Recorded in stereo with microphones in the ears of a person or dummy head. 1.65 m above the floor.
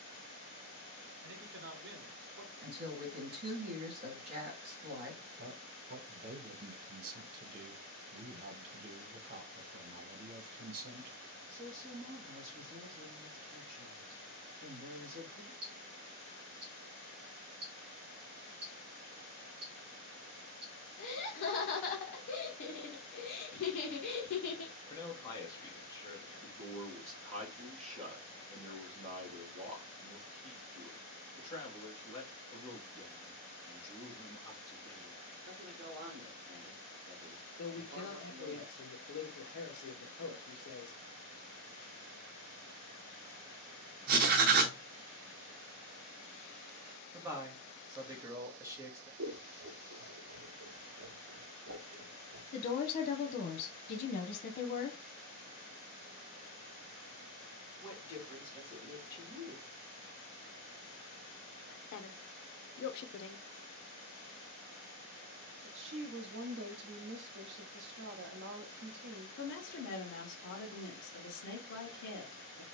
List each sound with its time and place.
1.2 s a man speaking: 60° right (ahead or behind), 0.9 m
2.6 s a woman speaking: 45° right (ahead or behind), 1.5 m
5.4 s a man speaking: 50° right (ahead or behind), 1.0 m
11.5 s a woman speaking: 35° right (ahead or behind), 1.5 m
15.6 s ticking: 50° right (ahead or behind), 1.3 m
21.0 s laughter: 65° left (ahead or behind), 1.1 m
24.9 s a man speaking: 25° left (ahead or behind), 0.7 m
26.4 s a man speaking: 35° right (ahead or behind), 1.0 m
31.4 s a man speaking: 15° left (ahead or behind), 1.6 m
35.5 s a man speaking: 45° right (ahead or behind), 1.1 m
37.6 s a man speaking: 70° left (ahead or behind), 0.8 m
44.1 s writing: 55° right (ahead or behind), 0.6 m
47.1 s a man speaking: 10° right (ahead or behind), 1.0 m
49.2 s scissors: 80° right, 0.7 m
52.5 s a woman speaking: 50° left (ahead or behind), 0.6 m
57.8 s a woman speaking: 25° left (ahead or behind), 1.7 m
61.9 s a woman speaking: 60° left (ahead or behind), 0.5 m
65.6 s a woman speaking: 60° right (ahead or behind), 0.7 m
69.4 s a woman speaking: 60° left (ahead or behind), 1.0 m